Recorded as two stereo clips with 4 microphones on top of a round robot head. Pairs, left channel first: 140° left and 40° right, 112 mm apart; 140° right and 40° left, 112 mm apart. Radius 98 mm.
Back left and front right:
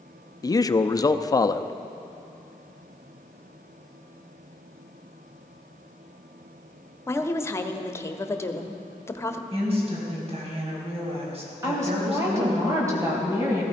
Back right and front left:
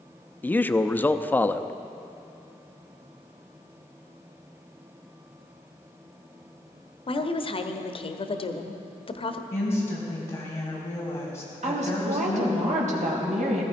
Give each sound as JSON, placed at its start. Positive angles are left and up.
{"t": 0.4, "sound": "a man speaking", "azimuth_deg": 160, "distance_m": 0.6}
{"t": 7.1, "sound": "a woman speaking", "azimuth_deg": -155, "distance_m": 1.2}
{"t": 9.5, "sound": "a woman speaking", "azimuth_deg": -75, "distance_m": 4.0}
{"t": 11.6, "sound": "a woman speaking", "azimuth_deg": 25, "distance_m": 3.0}